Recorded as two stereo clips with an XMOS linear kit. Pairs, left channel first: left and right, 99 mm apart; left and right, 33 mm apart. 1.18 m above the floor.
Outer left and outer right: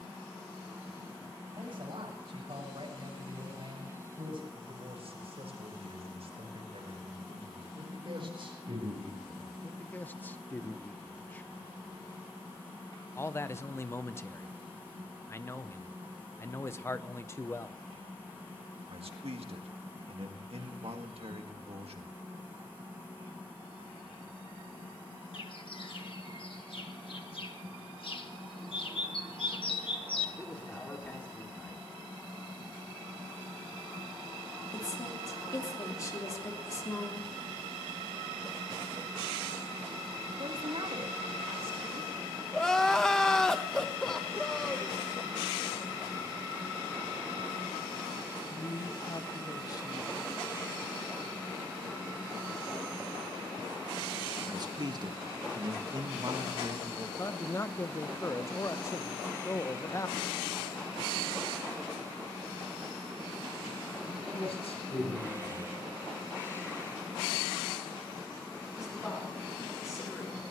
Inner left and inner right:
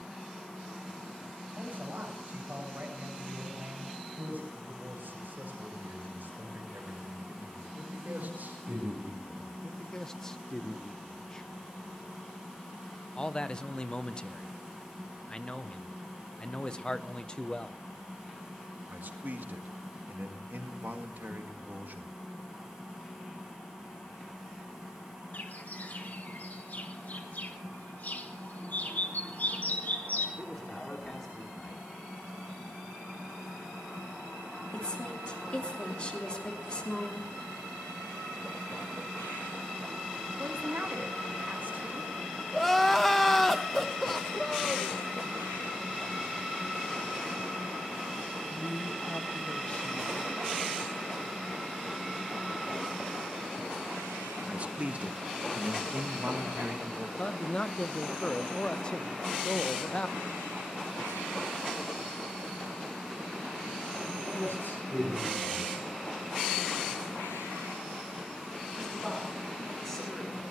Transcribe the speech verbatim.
Thanks a lot. You call right now to be able to prove the most successful with the guests didn't each. All that is only momentary. I know him. I know his heart only too well. I squeezed it in an involuntary convulsion. It was power past midnight. It's late. It's late, she whispered, snoring. What's the matter? God did not give them courage or activity to go over after. Yes. Mm-hmm.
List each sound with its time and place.
1.6 s a man speaking: 55° right (ahead or behind), 7 m
4.5 s a man speaking: 85° right, 5 m
7.8 s a man speaking: 55° right (ahead or behind), 4.5 m
9.6 s a man speaking: 20° left (ahead or behind), 0.9 m
13.2 s a man speaking: 25° left (ahead or behind), 0.8 m
18.9 s a man speaking: 75° right (ahead or behind), 1.9 m
25.3 s a bird: 60° left (ahead or behind), 1.6 m
30.4 s a man speaking: 15° left (ahead or behind), 2.5 m
34.7 s a woman speaking: 35° left (ahead or behind), 2.5 m
40.4 s a woman speaking: 70° right (ahead or behind), 2 m
42.5 s crying: 5° left (ahead or behind), 1.1 m
48.5 s a woman speaking: 40° left (ahead or behind), 1.7 m
54.4 s a man speaking: 45° right (ahead or behind), 1.4 m
57.2 s a man speaking: 30° left (ahead or behind), 0.7 m
64.1 s a man speaking: 85° left, 8 m
68.8 s a man speaking: 25° left (ahead or behind), 7.5 m